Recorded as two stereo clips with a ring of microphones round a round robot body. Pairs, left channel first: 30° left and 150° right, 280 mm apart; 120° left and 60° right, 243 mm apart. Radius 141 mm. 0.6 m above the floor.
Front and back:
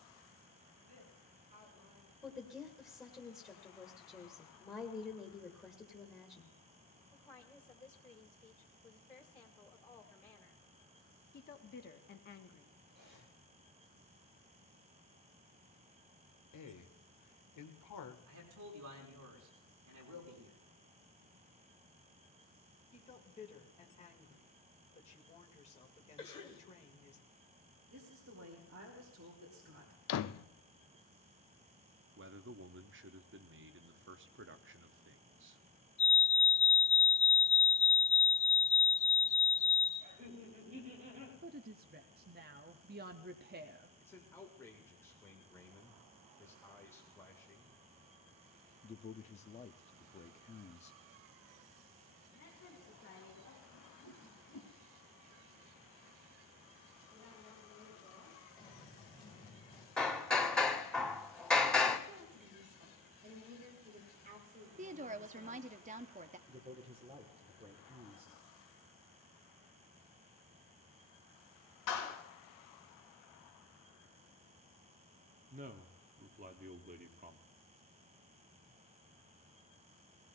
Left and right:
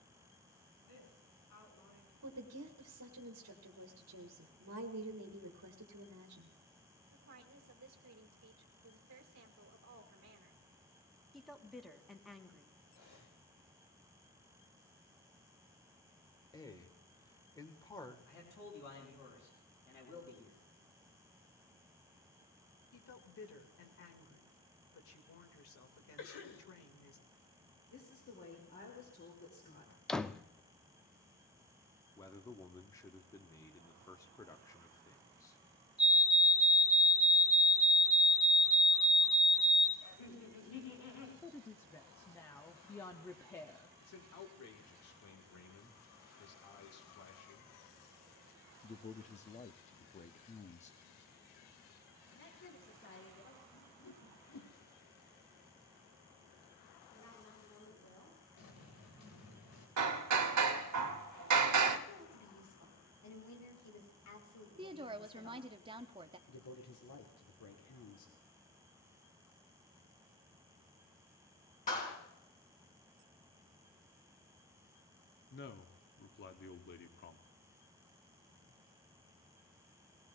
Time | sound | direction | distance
0.8 | a woman speaking | 145° left | 7.5 m
2.2 | a woman speaking | 50° right | 1.7 m
7.1 | a woman speaking | 35° right | 1.9 m
11.3 | a woman speaking | 30° left | 1.2 m
12.9 | cutlery clinking | 155° left | 9 m
16.5 | a man speaking | 45° left | 1.7 m
18.3 | a man speaking | 175° left | 5.5 m
22.9 | a woman speaking | 95° left | 2 m
26.2 | a cough | 100° left | 2.5 m
27.9 | a woman speaking | 170° left | 2.5 m
30.1 | a door slam | 35° left | 0.6 m
32.2 | a man speaking | 165° right | 0.7 m
36.0 | a fire alarm | 50° left | 5 m
40.0 | laughter | 145° left | 5 m
41.4 | a woman speaking | 165° right | 0.6 m
44.0 | a man speaking | 110° left | 1.9 m
48.8 | a man speaking | 80° left | 0.6 m
52.3 | a woman speaking | 85° left | 5 m
53.7 | a whoosh | 80° left | 5 m
57.1 | a woman speaking | 115° left | 8.5 m
58.6 | an explosion | 105° left | 3.5 m
60.0 | hammering | 55° right | 1.2 m
62.1 | a woman speaking | 150° left | 4 m
64.8 | a woman speaking | 110° right | 0.6 m
66.5 | a man speaking | 140° left | 1.4 m
71.9 | a clap | 65° left | 5 m
75.5 | a man speaking | 155° left | 0.9 m